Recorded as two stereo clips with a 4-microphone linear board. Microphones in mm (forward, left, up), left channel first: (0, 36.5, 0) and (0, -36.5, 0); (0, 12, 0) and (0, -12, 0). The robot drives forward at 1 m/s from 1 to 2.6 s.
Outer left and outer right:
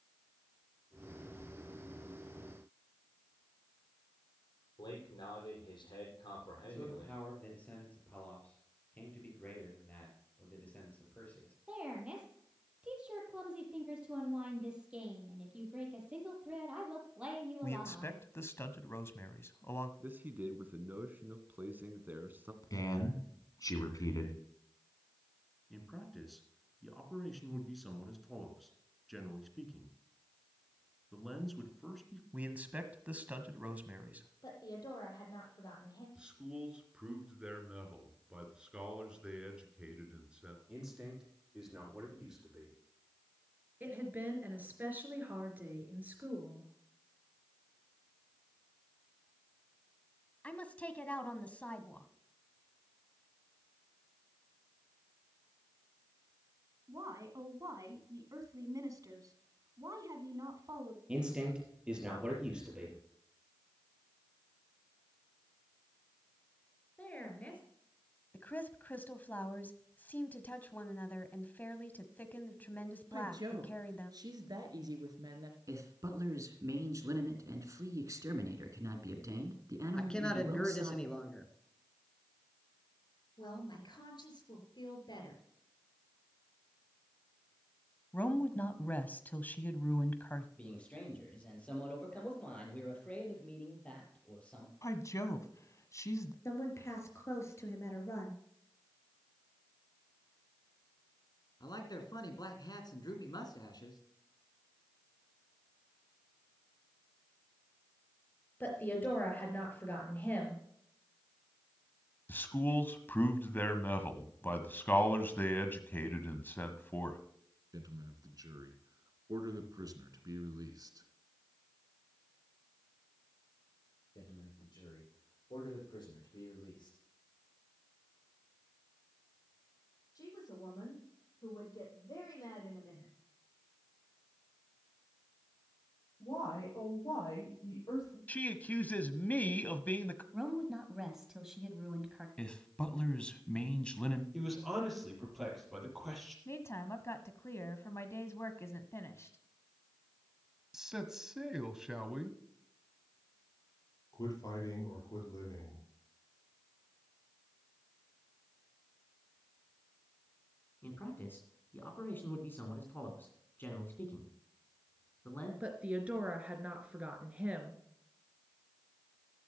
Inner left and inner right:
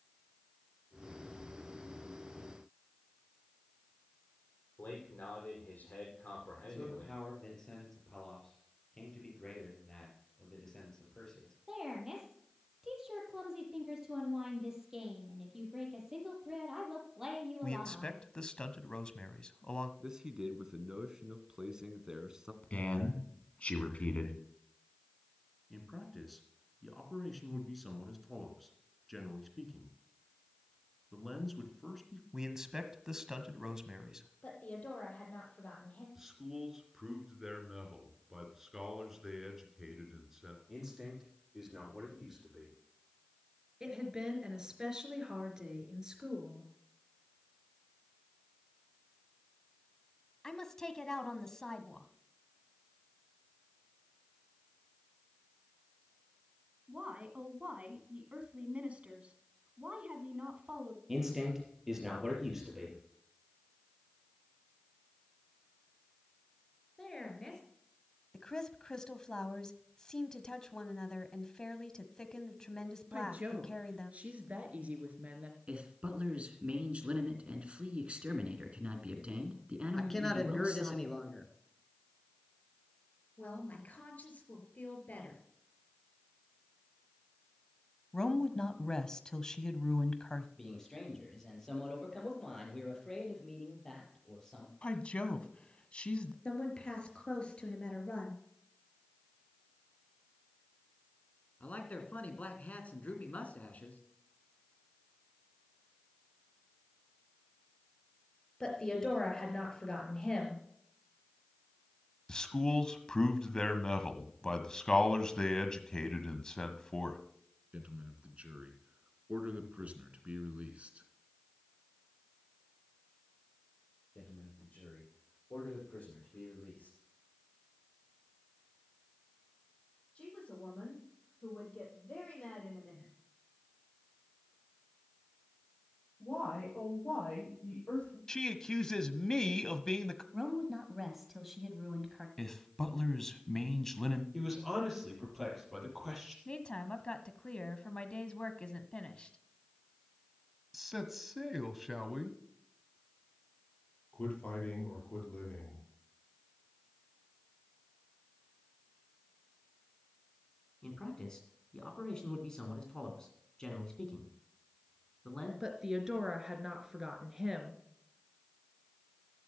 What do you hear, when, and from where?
4.8 s a man speaking: 85° left, 8 m
6.6 s a man speaking: 20° left (ahead or behind), 5.5 m
11.7 s a woman speaking: 15° right (ahead or behind), 5 m
17.6 s a man speaking: 35° left (ahead or behind), 1.1 m
20.0 s a man speaking: 25° right (ahead or behind), 1.7 m
22.6 s a man speaking: 55° left (ahead or behind), 2.5 m
25.7 s a man speaking: centre (ahead or behind), 3 m
32.3 s a man speaking: 20° right (ahead or behind), 1.4 m
34.4 s a woman speaking: 55° left (ahead or behind), 6.5 m
36.1 s a man speaking: 10° right (ahead or behind), 3.5 m
40.7 s a man speaking: 5° right (ahead or behind), 7 m
43.8 s a woman speaking: 25° right (ahead or behind), 4 m
50.4 s a woman speaking: 20° left (ahead or behind), 1.4 m
56.9 s a woman speaking: 50° right (ahead or behind), 2.5 m
61.1 s a man speaking: 10° right (ahead or behind), 4.5 m
67.0 s a woman speaking: 20° left (ahead or behind), 4.5 m
68.3 s a woman speaking: 25° left (ahead or behind), 1.2 m
73.1 s a woman speaking: 60° right (ahead or behind), 3 m
75.7 s a man speaking: 45° right (ahead or behind), 3 m
80.0 s a man speaking: 10° left (ahead or behind), 2 m
83.4 s a woman speaking: 70° left (ahead or behind), 5 m
88.1 s a woman speaking: 25° left (ahead or behind), 1.1 m
90.6 s a man speaking: 15° left (ahead or behind), 6 m
94.8 s a woman speaking: 45° left (ahead or behind), 1.4 m
96.5 s a woman speaking: 40° left (ahead or behind), 4 m
101.6 s a man speaking: 60° left (ahead or behind), 3 m
108.6 s a woman speaking: 25° left (ahead or behind), 5.5 m
112.3 s a man speaking: 25° left (ahead or behind), 1.5 m
117.7 s a man speaking: 55° right (ahead or behind), 2 m
124.2 s a man speaking: 65° left (ahead or behind), 7 m
130.2 s a woman speaking: 50° left (ahead or behind), 8 m
136.2 s a woman speaking: 60° left (ahead or behind), 8 m
138.3 s a man speaking: 25° left (ahead or behind), 1.0 m
140.3 s a woman speaking: 5° right (ahead or behind), 1.6 m
142.4 s a man speaking: 15° left (ahead or behind), 1.3 m
144.3 s a man speaking: centre (ahead or behind), 5.5 m
146.4 s a woman speaking: 40° left (ahead or behind), 1.5 m
150.7 s a man speaking: 5° right (ahead or behind), 1.2 m
154.1 s a man speaking: 50° left (ahead or behind), 5 m
160.8 s a man speaking: 25° left (ahead or behind), 3 m
165.6 s a woman speaking: 15° right (ahead or behind), 3 m